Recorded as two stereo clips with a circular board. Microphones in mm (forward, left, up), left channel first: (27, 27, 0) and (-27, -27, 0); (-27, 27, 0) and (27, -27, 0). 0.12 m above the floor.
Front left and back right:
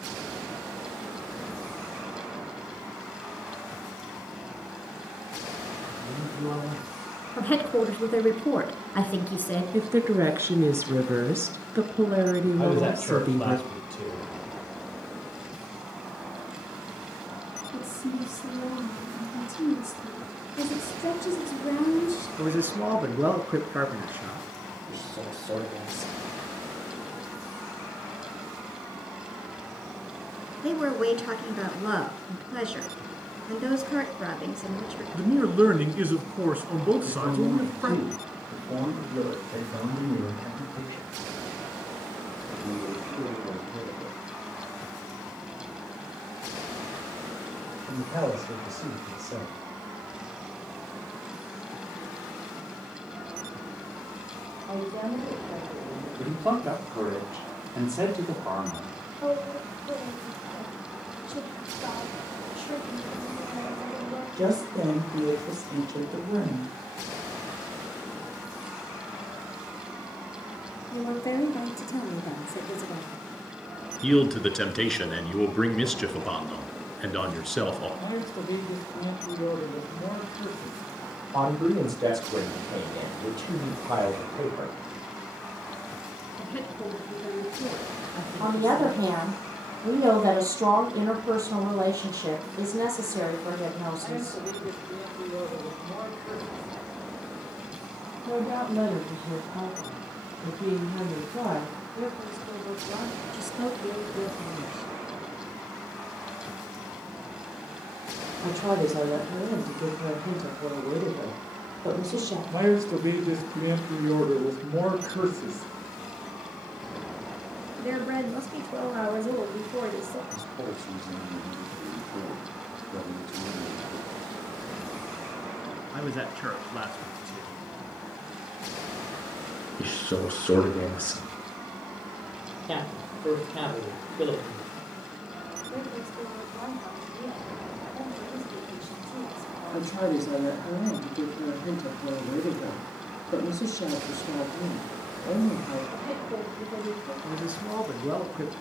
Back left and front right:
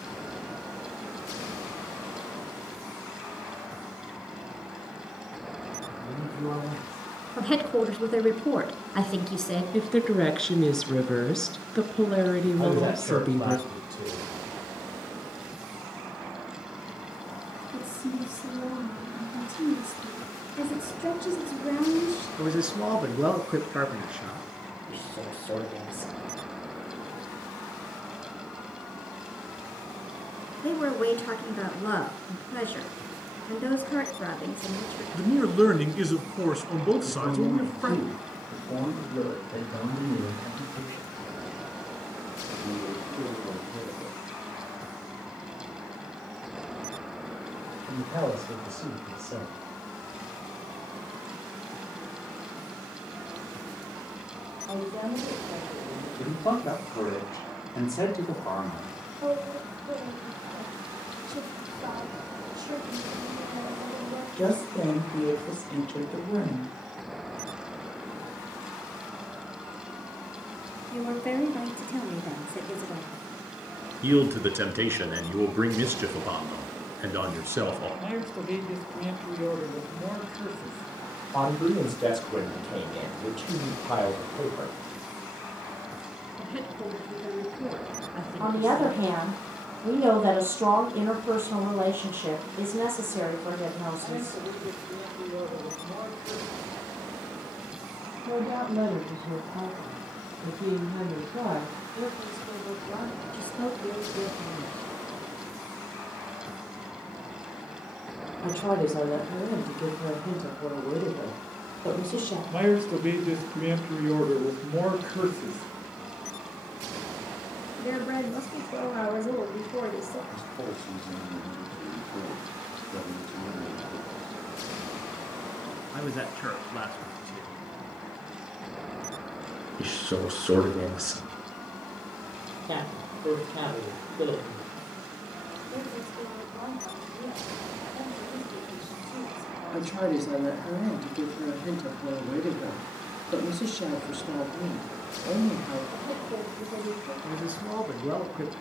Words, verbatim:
From headquarters with a report, I think you said. If the direction is reversed, the polarity will also be reversed. It seems so long and continuously as it stretches its round. It was a small but well-equipped carpenter shop. It was full of photographs. They were away talking about love and pleasure. And those heart throbbings in which the mere learning is, of course, on both sides what we are frightened. The form of love has gone to near amputation. And the palace will receive itself. I examined it carefully. He plucked up courage and said to the farmer, "Oh, just then Beatrice entered the room. You were very right to tell me that," said Isabel. "Yield to the temptation, and you will bring mischief upon them, and on yourself all." I forgave this pantry order with more curses. On Brian's desk when he came in were two neat piles of paper. The headquarters with a report. On the other hand, we know that a strong interpersonal relationship is necessary for hypnosis. No doubt letters is more powerful. But being hundred five, reference to what's right. She spoke very good English. I tried as I let her in to give her a hint of what awaited her. But Missus Shack Myers obeyed this peremptory order with more curses. Their bread must be twelve hours old before it is set. I was at church last week, too. He's so sort of innocent. Captain, first cavalry, Philip. I tried as I let her in to give her a hint of what awaited her, but Missus Shaw prescribed me. Only how it was a small but well-equipped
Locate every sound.
5.9 s a man speaking: 140° right, 4 m
7.4 s a woman speaking: 65° left, 1.4 m
9.7 s a woman speaking: 145° right, 1.4 m
12.6 s a man speaking: 35° right, 4 m
17.7 s a woman speaking: 75° left, 2 m
22.4 s a man speaking: 110° right, 1.4 m
24.9 s a man speaking: 165° right, 3 m
30.6 s a woman speaking: 160° left, 1.4 m
35.1 s a man speaking: 135° right, 1.1 m
37.0 s a man speaking: 175° left, 4 m
42.5 s a man speaking: 135° right, 2.5 m
47.9 s a man speaking: 100° right, 6 m
54.7 s a woman speaking: 110° right, 4.5 m
56.2 s a man speaking: 175° left, 3.5 m
59.2 s a woman speaking: 60° right, 4 m
64.4 s a woman speaking: 155° right, 4.5 m
70.9 s a woman speaking: 70° left, 1.9 m
74.0 s a man speaking: 35° right, 1.3 m
78.0 s a man speaking: 40° left, 2.5 m
81.3 s a man speaking: 135° right, 5 m
86.4 s a woman speaking: 20° left, 1.3 m
88.4 s a woman speaking: 105° right, 3 m
94.0 s a man speaking: 65° right, 6 m
98.3 s a woman speaking: 70° right, 3 m
102.0 s a woman speaking: 140° right, 4 m
103.3 s a woman speaking: 145° left, 1.2 m
108.4 s a woman speaking: 165° right, 4 m
112.5 s a man speaking: 110° right, 2.5 m
117.8 s a woman speaking: 175° left, 2.5 m
120.3 s a man speaking: 145° right, 4 m
125.9 s a man speaking: 165° left, 1.1 m
129.8 s a man speaking: 25° left, 1.7 m
132.7 s a man speaking: 55° right, 4 m
135.7 s a woman speaking: 65° right, 6 m
139.7 s a woman speaking: 45° left, 2.5 m
145.9 s a woman speaking: 65° right, 3 m
147.2 s a man speaking: 85° right, 1.2 m